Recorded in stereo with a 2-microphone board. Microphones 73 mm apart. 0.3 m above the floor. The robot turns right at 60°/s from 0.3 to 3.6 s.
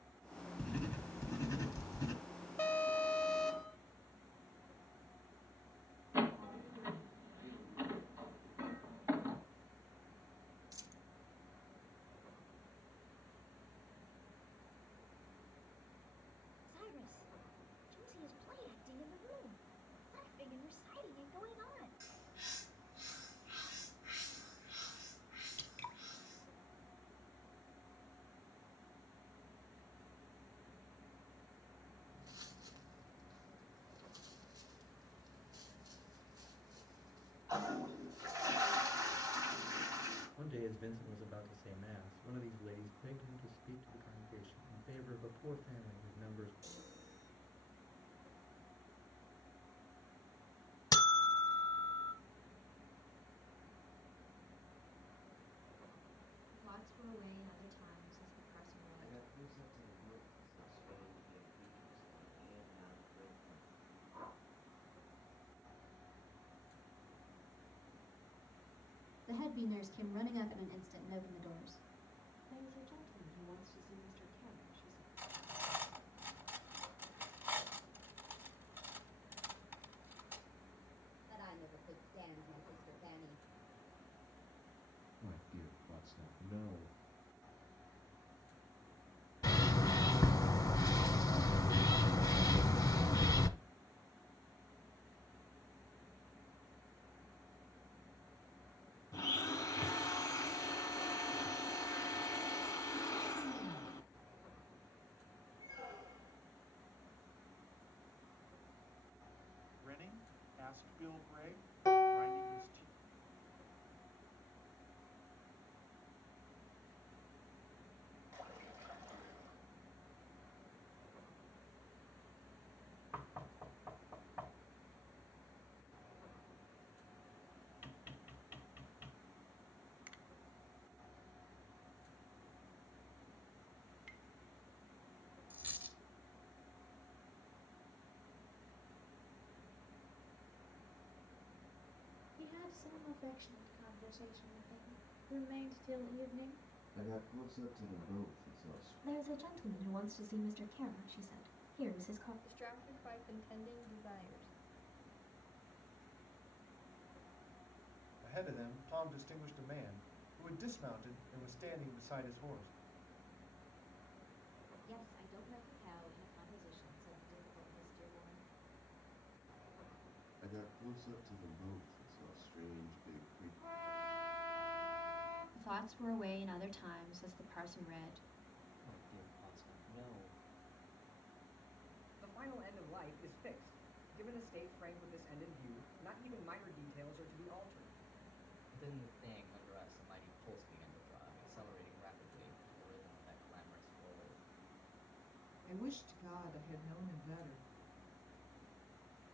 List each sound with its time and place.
0.6 s writing: 10° left, 1.7 m; by 2.1 s 105° left, 1.7 m
2.6 s an alarm: 115° left, 0.7 m; by 3.8 s 175° left, 0.7 m
6.1 s a door slam: 45° right (ahead or behind), 1.9 m
10.7 s a dropped coin: 60° right (ahead or behind), 1.1 m
16.7 s a woman speaking: 20° right (ahead or behind), 1.0 m
22.0 s a bird: 35° right (ahead or behind), 3.5 m
25.6 s dripping: 30° left (ahead or behind), 0.9 m
32.1 s footsteps: 60° right (ahead or behind), 1.1 m
37.5 s a toilet flushing: 50° right (ahead or behind), 2.0 m
40.4 s a man speaking: 15° right (ahead or behind), 3 m
46.6 s a chime: 50° right (ahead or behind), 3.5 m
50.9 s a buzzer: 55° left (ahead or behind), 0.5 m
56.5 s a woman speaking: 60° right (ahead or behind), 3 m
59.0 s a man speaking: 15° right (ahead or behind), 3.5 m
64.1 s a whoosh: 40° right (ahead or behind), 4 m
69.3 s a woman speaking: 50° right (ahead or behind), 3 m
72.5 s a woman speaking: 15° right (ahead or behind), 2 m
75.2 s cutlery clinking: 30° right (ahead or behind), 1.3 m
81.3 s a woman speaking: 60° right (ahead or behind), 5 m
85.2 s a man speaking: 45° right (ahead or behind), 4 m
89.4 s a bird: 55° left (ahead or behind), 0.8 m
99.1 s a blender: 50° left (ahead or behind), 1.3 m
105.6 s a squeak: 50° right (ahead or behind), 6.5 m
109.8 s a man speaking: 30° right (ahead or behind), 1.2 m
111.8 s a piano: 50° left (ahead or behind), 0.6 m
118.3 s a splash: 35° right (ahead or behind), 3 m
123.1 s knocking: 30° right (ahead or behind), 1.1 m
130.1 s a finger snap: 20° right (ahead or behind), 1.2 m
134.1 s tapping: 15° right (ahead or behind), 0.8 m
135.5 s a dropped coin: 25° right (ahead or behind), 1.1 m
142.4 s a woman speaking: 40° right (ahead or behind), 5.5 m
146.9 s a man speaking: 70° right (ahead or behind), 4 m
149.0 s a woman speaking: 30° right (ahead or behind), 2.5 m
152.4 s a woman speaking: 20° left (ahead or behind), 1.0 m
158.2 s a man speaking: 40° right (ahead or behind), 1.8 m
164.8 s a woman speaking: 25° right (ahead or behind), 2.5 m
170.4 s a man speaking: 50° right (ahead or behind), 5.5 m
173.6 s a trumpet: 40° right (ahead or behind), 6.5 m
175.6 s a woman speaking: 10° right (ahead or behind), 1.7 m
178.8 s a man speaking: 50° right (ahead or behind), 6.5 m
182.2 s a man speaking: 30° right (ahead or behind), 1.5 m
188.7 s a man speaking: 20° right (ahead or behind), 1.3 m
195.7 s a woman speaking: 35° right (ahead or behind), 3.5 m